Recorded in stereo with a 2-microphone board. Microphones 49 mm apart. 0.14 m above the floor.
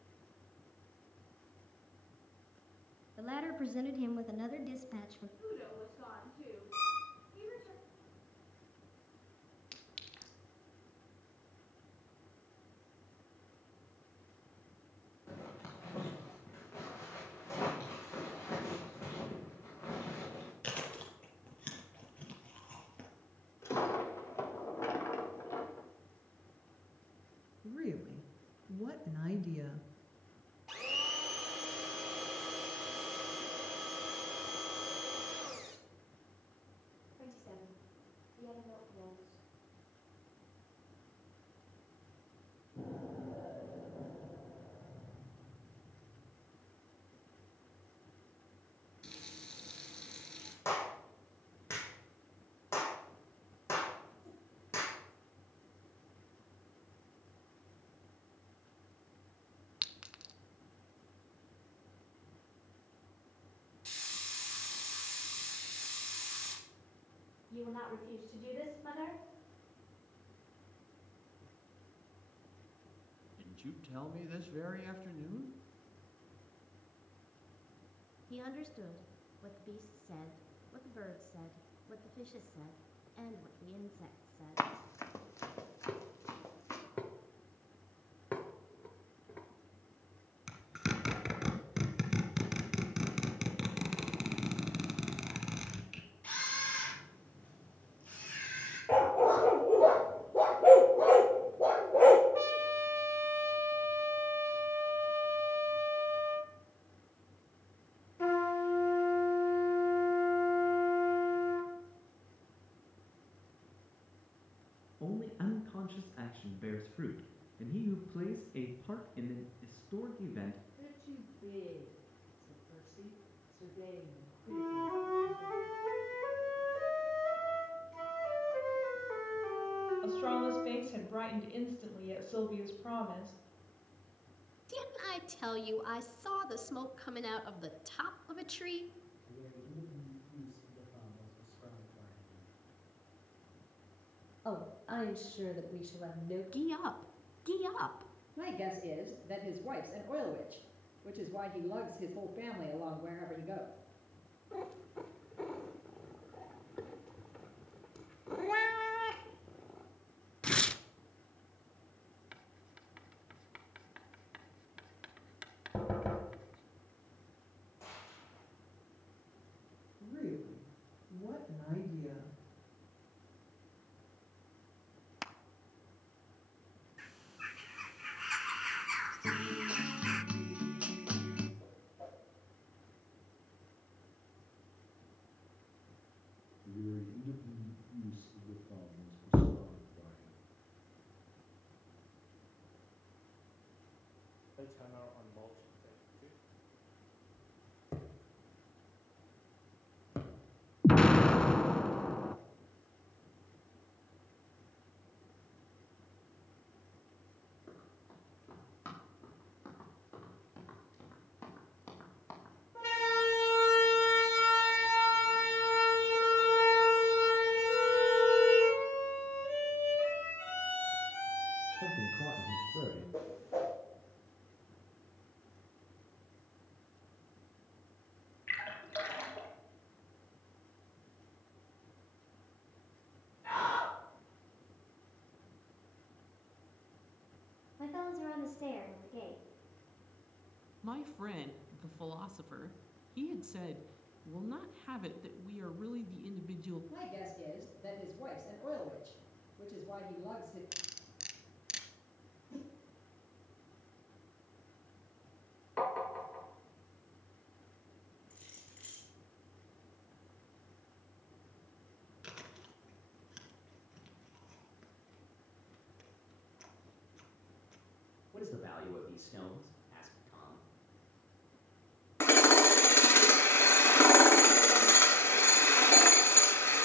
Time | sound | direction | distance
3.2 | a woman speaking | 35° right (ahead or behind) | 1.5 m
5.4 | a woman speaking | 30° left (ahead or behind) | 8.5 m
6.7 | a violin | 60° left (ahead or behind) | 3.5 m
9.7 | a clink | 20° left (ahead or behind) | 2.5 m
15.3 | a zipper | 65° left (ahead or behind) | 5.5 m
20.6 | chewing | 30° left (ahead or behind) | 3.5 m
23.6 | a dropped coin | 65° left (ahead or behind) | 3 m
27.6 | a woman speaking | 15° right (ahead or behind) | 1.8 m
30.7 | a blender | 5° right (ahead or behind) | 3.5 m
37.2 | a woman speaking | 70° left (ahead or behind) | 7 m
42.8 | an explosion | 75° left (ahead or behind) | 5.5 m
49.0 | a running tap | 15° left (ahead or behind) | 3.5 m
50.6 | a clap | 60° left (ahead or behind) | 6 m
54.2 | a whoosh | 70° left (ahead or behind) | 7 m
59.8 | a clink | 20° right (ahead or behind) | 0.7 m
63.9 | a hiss | 25° left (ahead or behind) | 5 m
67.5 | a woman speaking | 65° left (ahead or behind) | 9.5 m
73.4 | a man speaking | 20° right (ahead or behind) | 1.6 m
78.3 | a woman speaking | 20° left (ahead or behind) | 1.2 m
84.6 | running footsteps | 75° left (ahead or behind) | 1.6 m
85.9 | dishes clattering | 30° left (ahead or behind) | 1.6 m
90.5 | a zipper | 5° right (ahead or behind) | 2 m
96.2 | a camera shutter | 30° left (ahead or behind) | 9 m
98.9 | a dog barking | 35° left (ahead or behind) | 3 m
102.3 | a trumpet | 65° right (ahead or behind) | 1.1 m
108.2 | a trumpet | 55° left (ahead or behind) | 2.5 m
115.0 | a man speaking | 30° left (ahead or behind) | 1.9 m
120.8 | a woman speaking | 60° left (ahead or behind) | 4.5 m
124.5 | a flute | 5° left (ahead or behind) | 4.5 m
130.0 | a woman speaking | 30° left (ahead or behind) | 5 m
134.7 | a woman speaking | 10° left (ahead or behind) | 1.2 m
139.3 | a man speaking | 50° left (ahead or behind) | 10 m
144.4 | a woman speaking | 30° left (ahead or behind) | 5.5 m
146.5 | a woman speaking | 30° left (ahead or behind) | 1.2 m
148.4 | a woman speaking | 35° right (ahead or behind) | 2.5 m
154.5 | a cat meowing | 15° left (ahead or behind) | 2 m
160.4 | tearing paper | 20° left (ahead or behind) | 0.7 m
162.3 | writing | 20° right (ahead or behind) | 1.1 m
165.7 | knocking | 25° left (ahead or behind) | 4 m
167.8 | a gunshot | 70° left (ahead or behind) | 8 m
170.0 | a woman speaking | 70° left (ahead or behind) | 8 m
175.2 | crushing | centre (ahead or behind) | 0.7 m
177.0 | a bird | 5° right (ahead or behind) | 0.6 m
179.2 | a guitar | 30° right (ahead or behind) | 0.9 m
181.6 | a whoosh | 45° left (ahead or behind) | 5.5 m
186.7 | a man speaking | 40° left (ahead or behind) | 3.5 m
189.3 | a thud | 20° right (ahead or behind) | 0.6 m
194.6 | hammering | 80° left | 3 m
200.8 | an explosion | 15° left (ahead or behind) | 0.8 m
207.7 | running footsteps | 50° left (ahead or behind) | 9.5 m
212.8 | a siren | 60° left (ahead or behind) | 4.5 m
217.7 | a violin | 55° left (ahead or behind) | 6 m
221.8 | a man speaking | 55° left (ahead or behind) | 2.5 m
223.1 | a whoosh | 80° left | 5.5 m
228.5 | a splash | 50° left (ahead or behind) | 3.5 m
233.4 | a scream | 50° left (ahead or behind) | 4 m
237.8 | a woman speaking | 80° left | 7 m
240.8 | a man speaking | 20° right (ahead or behind) | 1.2 m
246.9 | a woman speaking | 45° left (ahead or behind) | 4.5 m
250.7 | cutlery clinking | 15° right (ahead or behind) | 1.6 m
252.5 | a whoosh | 50° left (ahead or behind) | 5.5 m
255.8 | tapping | 25° left (ahead or behind) | 3 m
258.3 | keys jangling | 30° left (ahead or behind) | 6.5 m
262.2 | chewing | 15° right (ahead or behind) | 2.5 m
268.3 | a man speaking | 55° left (ahead or behind) | 5.5 m
272.2 | hammering | 55° left (ahead or behind) | 1.5 m